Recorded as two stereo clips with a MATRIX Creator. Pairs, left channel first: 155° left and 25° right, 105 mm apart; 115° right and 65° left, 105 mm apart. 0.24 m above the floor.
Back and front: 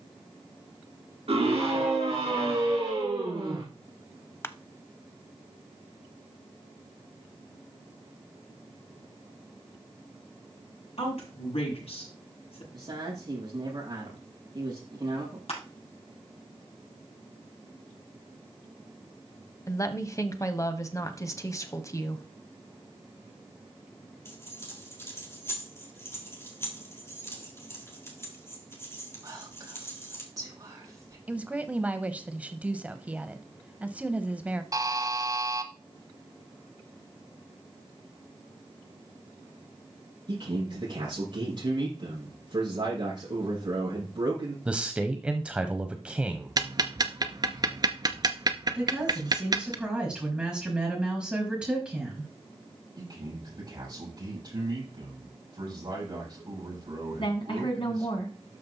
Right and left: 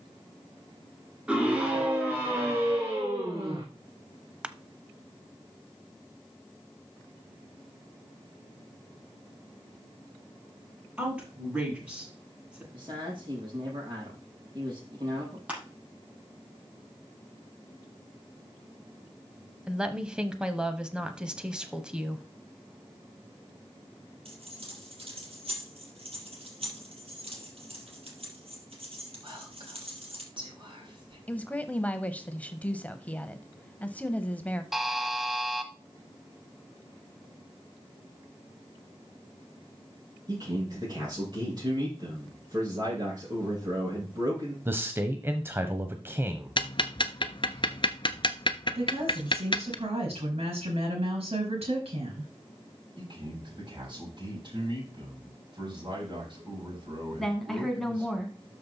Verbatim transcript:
Outrageous. Besides, he was never idle. He was, you know... And let me think my love is not distasteful to you. Welcome to our... It was greatly my wish that he should do so, he added, as soon as his mare... He came to the castle gate to meet them, for Zidoc's overthrow had broken the state and title of a king. The cousin seemed surprised when Master Metamouse overtook him. He came to the castle gate to meet them, for Zidoc's overthrow had... Then I heard no more.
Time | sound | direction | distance
1.3 | a scream | 10° right | 3 m
4.4 | crushing | 130° left | 0.6 m
11.0 | a woman speaking | 145° left | 6.5 m
12.7 | a man speaking | 25° left | 7 m
15.5 | crushing | 145° left | 4.5 m
19.7 | a woman speaking | 140° left | 1.1 m
24.2 | keys jangling | 90° left | 4 m
29.2 | whispering | 30° left | 7.5 m
31.3 | a woman speaking | 70° right | 1.0 m
34.7 | a buzzer | 15° right | 1.1 m
40.3 | a man speaking | 20° left | 6 m
44.6 | a man speaking | 40° left | 1.0 m
46.6 | ticking | 75° right | 0.8 m
48.8 | a woman speaking | 55° left | 5 m
53.0 | a man speaking | 25° left | 7.5 m
57.2 | a woman speaking | 160° left | 2.5 m